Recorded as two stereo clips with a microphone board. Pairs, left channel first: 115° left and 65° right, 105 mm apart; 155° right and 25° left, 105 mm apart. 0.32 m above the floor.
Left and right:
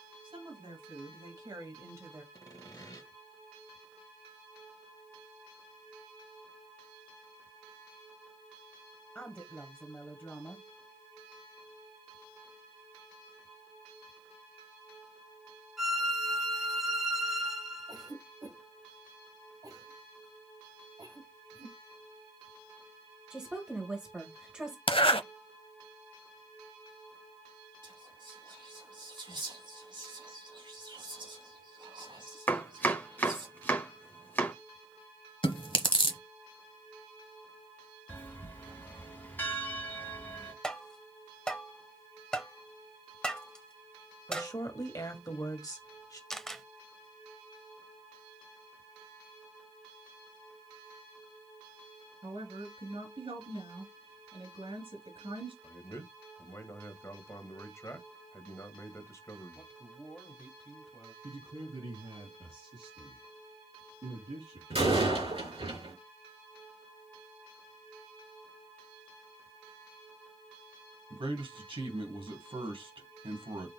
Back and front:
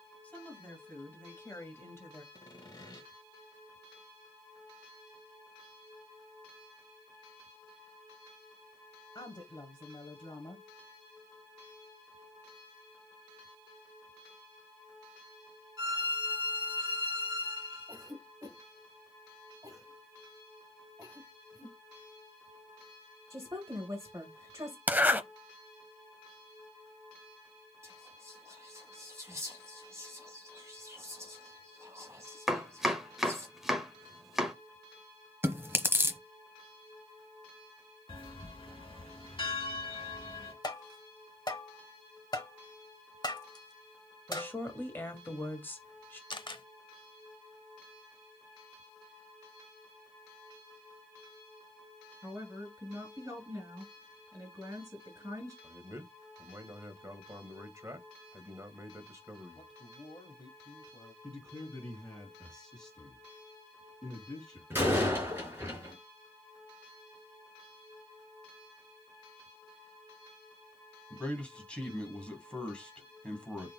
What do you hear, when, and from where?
0.2 s a woman speaking: 85° right, 3 m; by 2.2 s 120° right, 1.8 m
2.3 s sawing: 160° left, 1.5 m
9.2 s a woman speaking: straight behind, 1.3 m
15.8 s a violin: 15° left, 1.8 m
17.9 s a cough: 25° right, 2.5 m
23.3 s a woman speaking: 5° left, 1.5 m
24.9 s a zipper: 95° left, 0.5 m
27.8 s whispering: 35° right, 2.5 m
32.5 s chopping: 100° left, 1.1 m
35.4 s chewing: 85° left, 0.9 m
38.1 s a bell: straight behind, 2 m
40.6 s tapping: 170° right, 1.1 m
44.3 s a woman speaking: 140° left, 1.9 m
46.3 s a camera shutter: 160° right, 0.7 m
52.2 s a woman speaking: 40° right, 3.5 m
55.6 s a man speaking: 70° left, 1.6 m
59.5 s a man speaking: 150° right, 2.0 m
61.2 s a man speaking: 75° right, 3.5 m
64.7 s a door slam: 45° right, 3.5 m
71.1 s a man speaking: 80° right, 2.5 m